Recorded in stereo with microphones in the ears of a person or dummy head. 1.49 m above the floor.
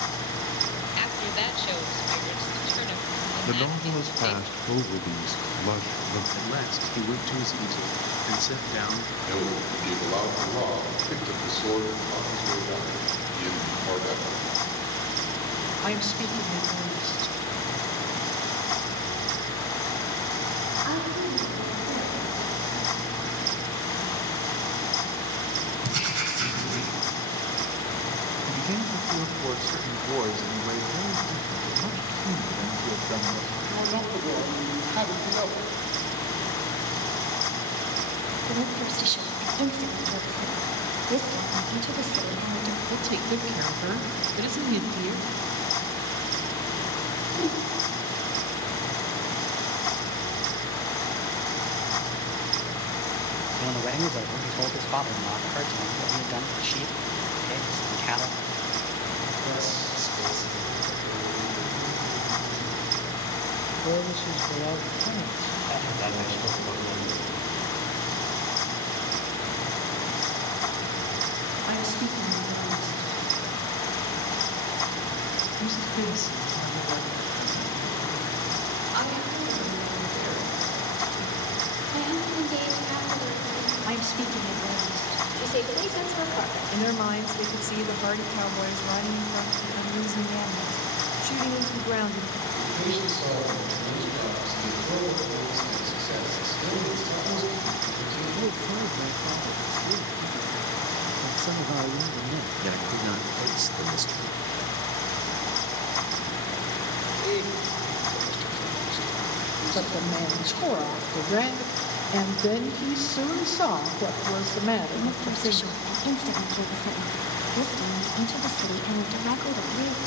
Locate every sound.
1.0 s a woman speaking: 35° left (ahead or behind), 1.1 m
3.5 s a man speaking: 80° left, 0.7 m
6.3 s a man speaking: 65° left (ahead or behind), 1.0 m
9.3 s a man speaking: centre (ahead or behind), 4 m
15.8 s a woman speaking: 10° left (ahead or behind), 2.5 m
20.8 s a woman speaking: 90° right, 4 m
25.8 s writing: 80° right, 6 m
28.5 s a man speaking: 20° right (ahead or behind), 1.4 m
33.7 s a man speaking: 15° right (ahead or behind), 3.5 m
38.5 s a woman speaking: 45° right (ahead or behind), 2.5 m
42.9 s a woman speaking: 70° right (ahead or behind), 2 m
47.3 s a whoosh: 10° left (ahead or behind), 2.5 m
53.6 s a man speaking: 10° left (ahead or behind), 1.0 m
59.4 s a man speaking: 85° right, 6 m
63.8 s a man speaking: 35° left (ahead or behind), 1.0 m
65.7 s a man speaking: 20° left (ahead or behind), 7 m
71.7 s a woman speaking: 80° right, 3 m
75.6 s a woman speaking: 65° left (ahead or behind), 1.6 m
78.9 s a woman speaking: 65° right (ahead or behind), 5.5 m
81.9 s a woman speaking: 35° right (ahead or behind), 3.5 m
83.8 s a woman speaking: 15° right (ahead or behind), 3 m
85.4 s a woman speaking: 30° left (ahead or behind), 1.8 m
86.7 s a woman speaking: 45° left (ahead or behind), 1.1 m
92.5 s a man speaking: 50° right (ahead or behind), 7.5 m
98.3 s a man speaking: 70° right (ahead or behind), 0.7 m
102.6 s a man speaking: 80° right, 1.5 m
107.2 s a man speaking: 30° left (ahead or behind), 4 m
109.8 s a woman speaking: 20° left (ahead or behind), 1.7 m
114.9 s a woman speaking: 60° left (ahead or behind), 1.3 m